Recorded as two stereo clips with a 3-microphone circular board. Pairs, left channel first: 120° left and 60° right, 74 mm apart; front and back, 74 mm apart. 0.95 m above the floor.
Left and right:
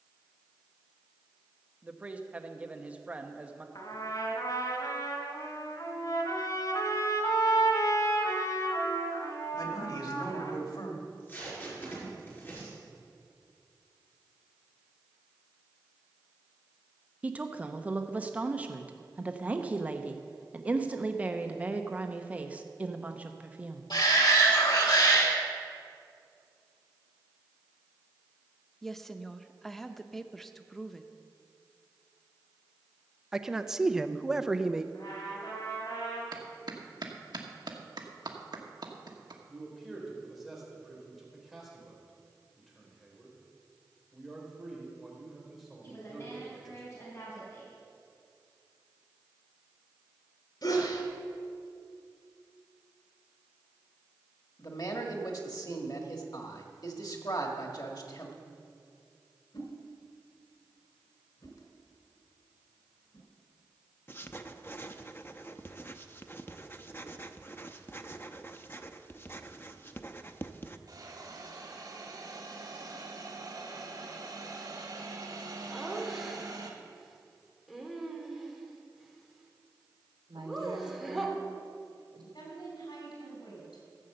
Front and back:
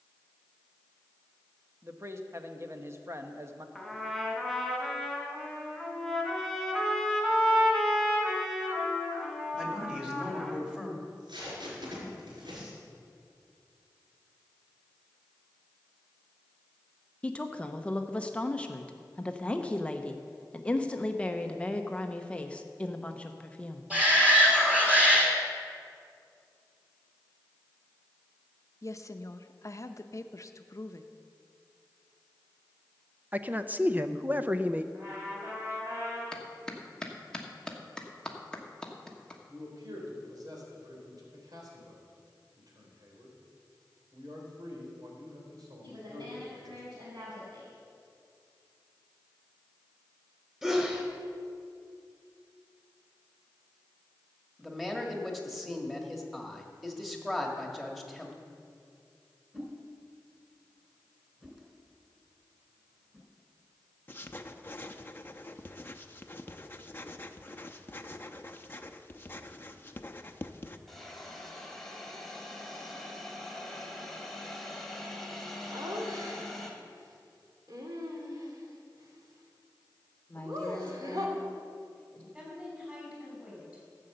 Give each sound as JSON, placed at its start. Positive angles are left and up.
{"t": 1.8, "sound": "a man speaking", "azimuth_deg": -130, "distance_m": 1.0}
{"t": 3.8, "sound": "a trumpet", "azimuth_deg": 95, "distance_m": 2.0}
{"t": 9.5, "sound": "a man speaking", "azimuth_deg": 100, "distance_m": 2.0}
{"t": 11.0, "sound": "tape being pulled", "azimuth_deg": 180, "distance_m": 5.5}
{"t": 17.2, "sound": "a woman speaking", "azimuth_deg": -40, "distance_m": 0.7}
{"t": 23.9, "sound": "a shout", "azimuth_deg": 110, "distance_m": 2.5}
{"t": 28.8, "sound": "a woman speaking", "azimuth_deg": 35, "distance_m": 0.7}
{"t": 33.3, "sound": "a man speaking", "azimuth_deg": -135, "distance_m": 0.5}
{"t": 34.9, "sound": "a trumpet", "azimuth_deg": 125, "distance_m": 4.0}
{"t": 36.3, "sound": "a clap", "azimuth_deg": -80, "distance_m": 1.3}
{"t": 39.5, "sound": "a man speaking", "azimuth_deg": -150, "distance_m": 3.5}
{"t": 45.8, "sound": "a woman speaking", "azimuth_deg": 165, "distance_m": 5.5}
{"t": 50.6, "sound": "a sneeze", "azimuth_deg": 95, "distance_m": 3.5}
{"t": 54.6, "sound": "a man speaking", "azimuth_deg": 90, "distance_m": 1.8}
{"t": 59.5, "sound": "a whoosh", "azimuth_deg": 100, "distance_m": 2.0}
{"t": 64.1, "sound": "writing", "azimuth_deg": 60, "distance_m": 0.6}
{"t": 70.9, "sound": "a hiss", "azimuth_deg": -90, "distance_m": 2.0}
{"t": 75.7, "sound": "laughter", "azimuth_deg": -150, "distance_m": 2.5}
{"t": 80.3, "sound": "a woman speaking", "azimuth_deg": -70, "distance_m": 3.0}
{"t": 82.3, "sound": "a woman speaking", "azimuth_deg": 110, "distance_m": 5.0}